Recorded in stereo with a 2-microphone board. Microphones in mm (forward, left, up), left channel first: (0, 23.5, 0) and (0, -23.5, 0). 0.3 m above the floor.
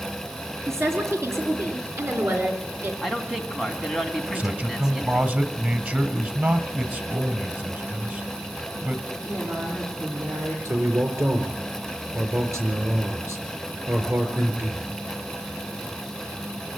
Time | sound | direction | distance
0.7 | a woman speaking | 70° right (ahead or behind) | 4.5 m
3.0 | a man speaking | 10° right (ahead or behind) | 2.5 m
4.3 | a man speaking | 40° right (ahead or behind) | 1.9 m
9.1 | a woman speaking | 85° right | 10 m
10.7 | a man speaking | 70° right (ahead or behind) | 5 m